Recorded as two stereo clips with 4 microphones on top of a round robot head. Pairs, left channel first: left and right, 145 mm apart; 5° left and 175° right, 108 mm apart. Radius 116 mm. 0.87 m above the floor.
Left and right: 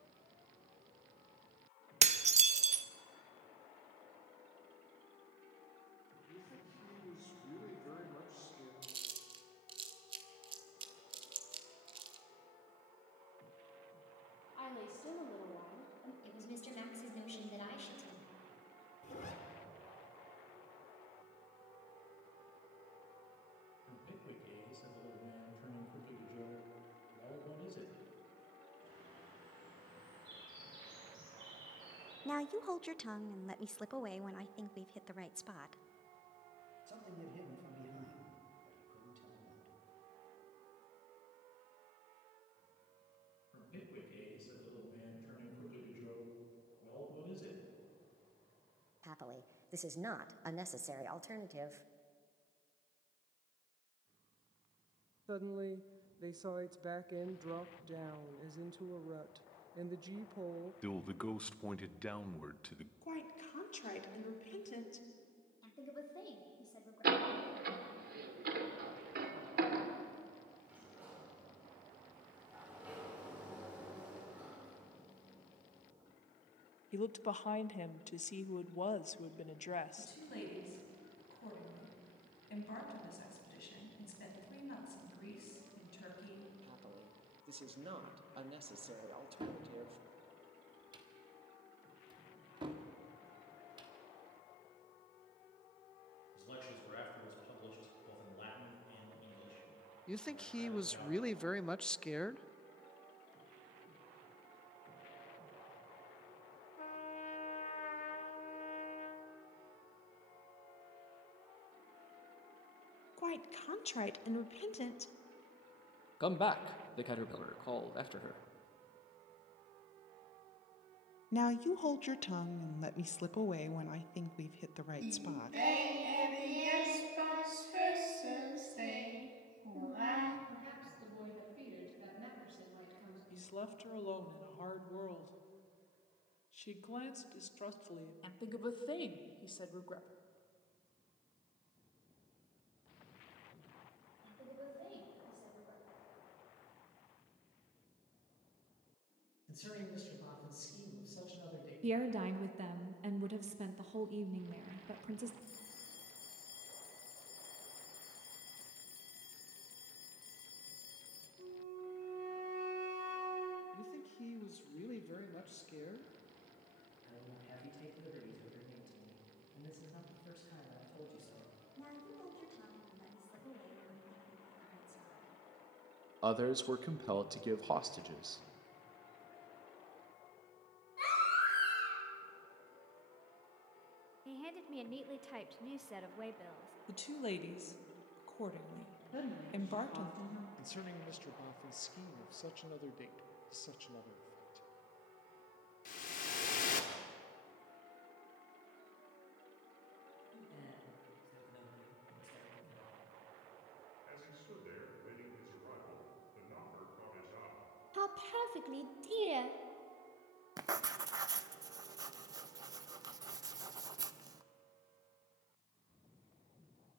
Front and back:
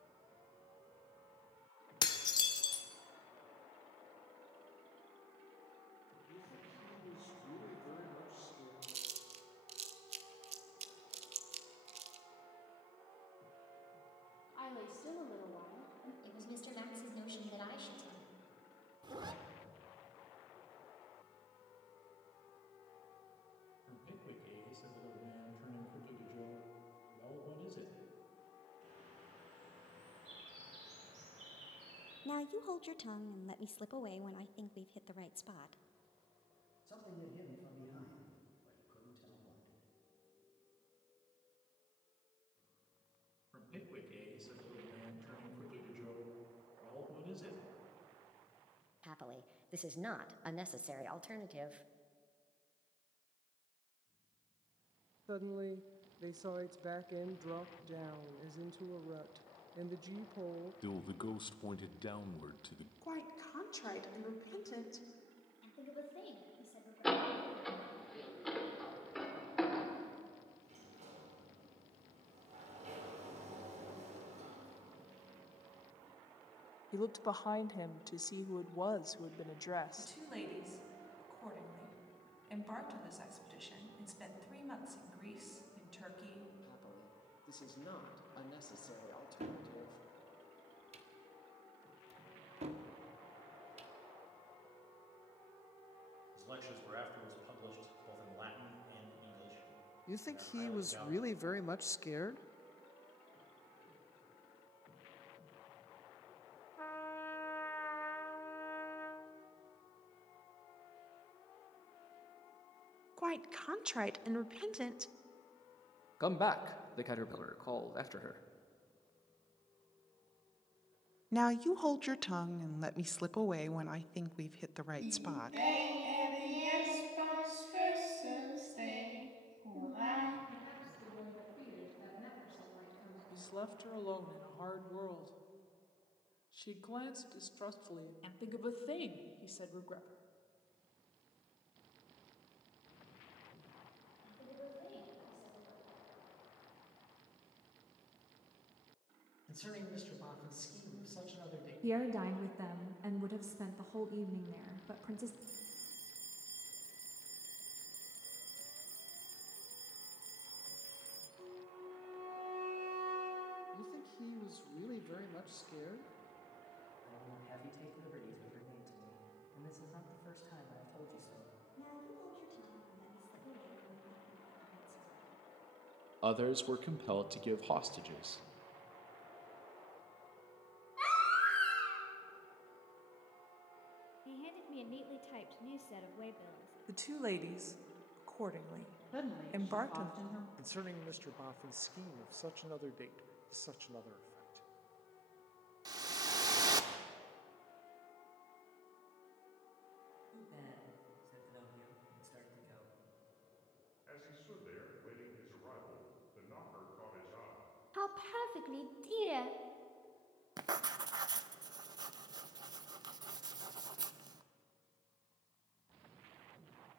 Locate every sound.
2.0 s dishes clattering: 50° right, 1.0 m
6.3 s a man speaking: 25° left, 2.5 m
8.8 s chewing: 150° right, 1.0 m
14.6 s a woman speaking: 45° left, 2 m
16.2 s a woman speaking: 50° left, 5.5 m
19.0 s a zipper: 135° left, 1.8 m
23.9 s a man speaking: 35° left, 5.5 m
28.8 s a bird: 155° right, 9.5 m
32.2 s a woman speaking: 5° left, 0.7 m
36.9 s a man speaking: 60° right, 6.5 m
43.5 s a man speaking: 100° left, 9.5 m
49.0 s a woman speaking: 120° right, 0.9 m
55.3 s a woman speaking: 140° right, 0.6 m
60.8 s a man speaking: 10° left, 0.8 m
63.0 s a woman speaking: 60° left, 3 m
65.6 s a woman speaking: 30° left, 2.5 m
67.0 s a door slam: 85° right, 2 m
70.6 s a sliding door: 170° right, 3 m
76.9 s a woman speaking: 60° left, 0.7 m
80.0 s a woman speaking: 95° left, 6 m
86.6 s a woman speaking: 45° right, 1.9 m
89.4 s a cupboard door: 150° right, 1.6 m
96.3 s a man speaking: 125° left, 6 m
100.1 s a man speaking: 15° left, 0.5 m
106.8 s a trumpet: 70° left, 1.4 m
113.2 s a woman speaking: 105° left, 0.9 m
116.2 s a man speaking: 50° left, 1.2 m
121.3 s a woman speaking: 90° left, 0.7 m
125.0 s singing: 135° right, 1.1 m
130.5 s a woman speaking: 55° right, 8 m
133.3 s a woman speaking: 50° left, 1.6 m
138.2 s a woman speaking: 35° left, 1.6 m
144.2 s a woman speaking: 45° right, 6 m
149.5 s a man speaking: 85° left, 7 m
151.8 s a woman speaking: 115° right, 1.3 m
155.4 s a bell: 120° left, 1.7 m
161.4 s a flute: 130° right, 3 m
163.7 s a man speaking: 55° left, 1.1 m
167.1 s a man speaking: 65° left, 8 m
171.8 s a woman speaking: 20° left, 7 m
176.2 s a man speaking: 150° right, 0.8 m
181.0 s a baby crying: 85° left, 5.5 m
184.2 s a woman speaking: straight ahead, 1.1 m
186.9 s a woman speaking: 125° left, 1.3 m
189.1 s a woman speaking: 85° left, 2.5 m
190.6 s a man speaking: 115° left, 1.0 m
195.8 s a whoosh: 130° left, 1.2 m
200.3 s a man speaking: 120° left, 7.5 m
204.1 s a man speaking: 80° right, 4 m
207.9 s a woman speaking: 100° right, 1.1 m
210.6 s writing: 145° right, 0.7 m